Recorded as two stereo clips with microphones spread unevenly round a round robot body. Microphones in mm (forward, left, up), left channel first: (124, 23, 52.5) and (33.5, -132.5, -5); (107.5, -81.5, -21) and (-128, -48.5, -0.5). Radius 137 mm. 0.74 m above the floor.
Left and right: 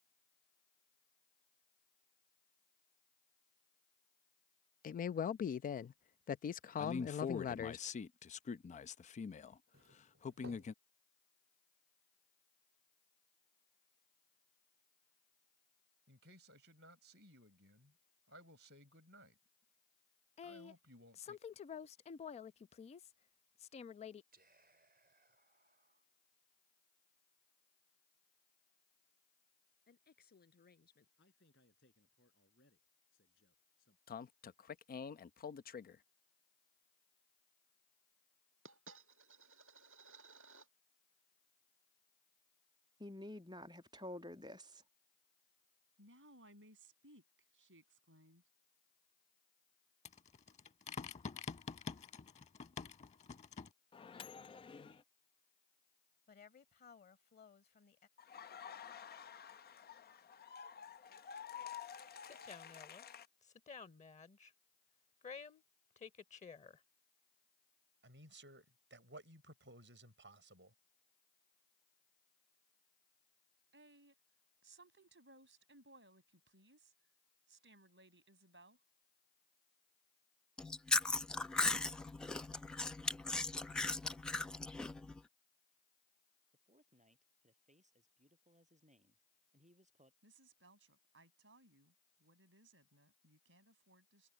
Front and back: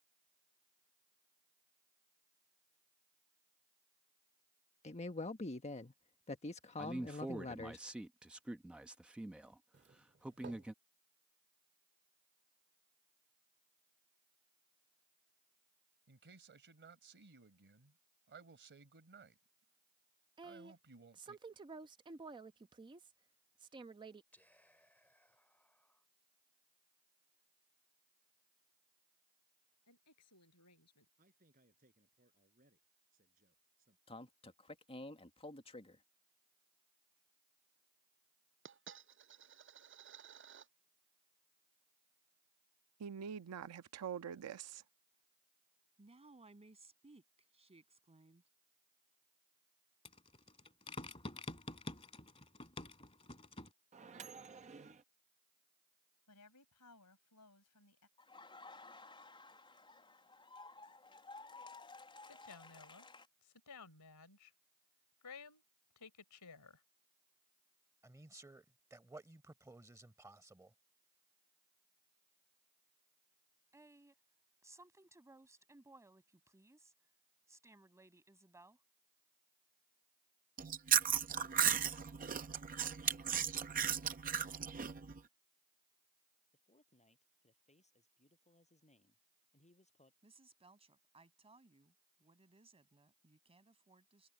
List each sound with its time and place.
4.8 s a man speaking: 20° left
6.8 s a man speaking: 80° left
9.7 s a doorbell: 145° right
16.1 s a man speaking: 150° right
20.4 s a woman speaking: 115° left
24.3 s whispering: 90° right
29.9 s a woman speaking: 30° left
31.2 s a man speaking: 110° left
34.1 s a man speaking: 35° left
38.6 s a dropped coin: 155° right
43.0 s a woman speaking: 175° right
46.0 s a woman speaking: 125° right
50.0 s a rattle: 60° left
53.9 s a microwave: 130° left
56.3 s a woman speaking: 25° left
58.2 s laughter: 45° left
62.3 s a woman speaking: 5° left
68.0 s a man speaking: 110° right
73.7 s a woman speaking: 110° right
80.6 s chewing: straight behind
86.5 s a man speaking: 70° right
90.2 s a woman speaking: 120° right